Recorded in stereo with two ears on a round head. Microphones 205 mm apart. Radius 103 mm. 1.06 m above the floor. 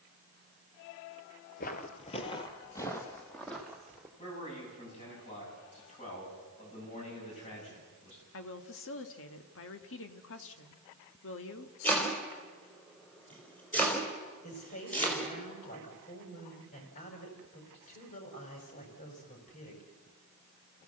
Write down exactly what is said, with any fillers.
Where were you from ten o'clock to twelve of the morning of the tragedy? I will facilitate it by repeating the question. Will you? His face was round like a full moon, and out of it looked two little eyes like those of a pig.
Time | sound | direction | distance
1.6 | footsteps | 40° left (ahead or behind) | 1.3 m
4.2 | a man speaking | 30° left (ahead or behind) | 9.5 m
8.3 | a woman speaking | 60° left (ahead or behind) | 1.8 m
11.8 | chopping | 5° left (ahead or behind) | 5 m
14.4 | a woman speaking | 40° left (ahead or behind) | 4.5 m